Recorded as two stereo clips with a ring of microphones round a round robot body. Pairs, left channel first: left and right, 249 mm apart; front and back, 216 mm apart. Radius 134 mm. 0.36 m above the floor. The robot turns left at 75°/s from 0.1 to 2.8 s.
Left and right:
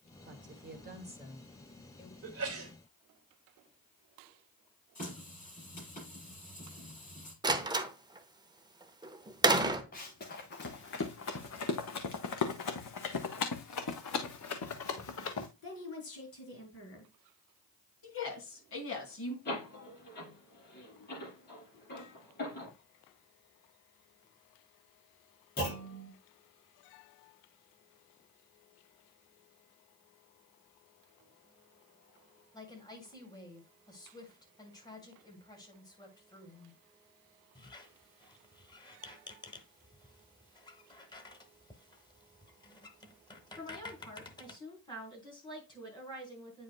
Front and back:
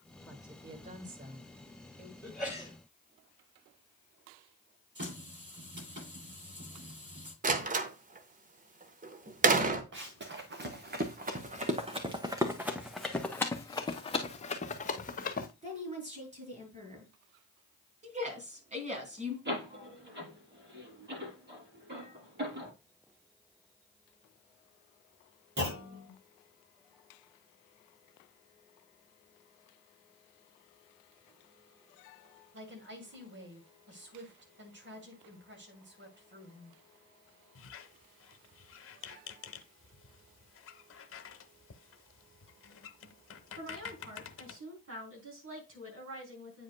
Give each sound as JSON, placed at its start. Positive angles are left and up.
{"t": 0.2, "sound": "a woman speaking", "azimuth_deg": -80, "distance_m": 2.0}
{"t": 2.2, "sound": "a sneeze", "azimuth_deg": -80, "distance_m": 2.5}
{"t": 5.0, "sound": "a running tap", "azimuth_deg": 145, "distance_m": 7.0}
{"t": 7.4, "sound": "a door slam", "azimuth_deg": -155, "distance_m": 0.9}
{"t": 9.9, "sound": "running footsteps", "azimuth_deg": 150, "distance_m": 2.0}
{"t": 15.6, "sound": "a woman speaking", "azimuth_deg": 125, "distance_m": 5.5}
{"t": 18.0, "sound": "a woman speaking", "azimuth_deg": 125, "distance_m": 3.5}
{"t": 19.4, "sound": "a door slam", "azimuth_deg": 140, "distance_m": 6.5}
{"t": 25.6, "sound": "a clunk", "azimuth_deg": 145, "distance_m": 5.5}
{"t": 32.5, "sound": "a woman speaking", "azimuth_deg": 160, "distance_m": 2.5}
{"t": 37.5, "sound": "a squeak", "azimuth_deg": 20, "distance_m": 1.0}
{"t": 43.6, "sound": "a woman speaking", "azimuth_deg": 160, "distance_m": 4.0}